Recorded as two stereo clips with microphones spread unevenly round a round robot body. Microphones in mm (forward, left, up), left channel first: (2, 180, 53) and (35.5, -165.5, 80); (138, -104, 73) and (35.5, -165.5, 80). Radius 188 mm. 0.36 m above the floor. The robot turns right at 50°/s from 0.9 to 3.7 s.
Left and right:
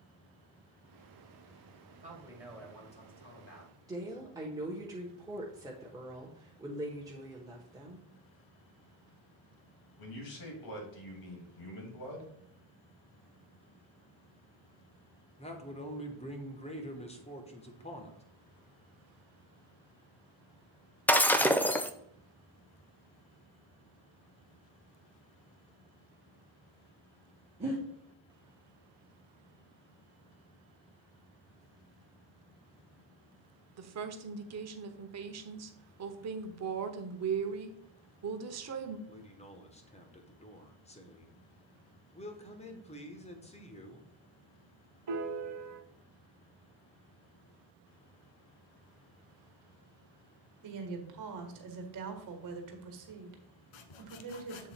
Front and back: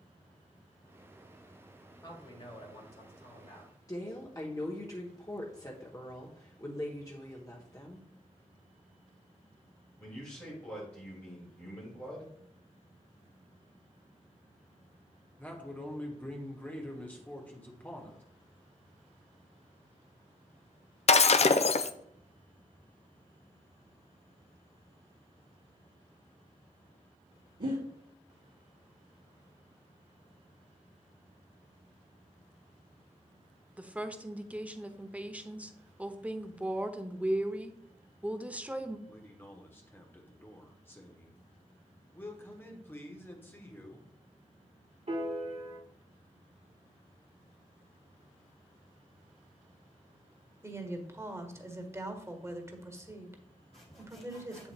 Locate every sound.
2.0 s a man speaking: 15° right, 2.5 m; by 3.7 s 65° left, 2.5 m
3.9 s a woman speaking: 5° right, 1.2 m
10.0 s a man speaking: 105° left, 2.5 m
15.4 s a man speaking: 75° left, 1.2 m
21.1 s breaking glass: 15° left, 0.5 m
27.6 s breathing: 155° right, 3.5 m
33.8 s a woman speaking: 70° right, 1.0 m
39.1 s a man speaking: 65° left, 1.2 m
45.1 s a piano: 115° right, 1.5 m
50.6 s a woman speaking: 85° right, 1.6 m
53.7 s sawing: 100° left, 0.9 m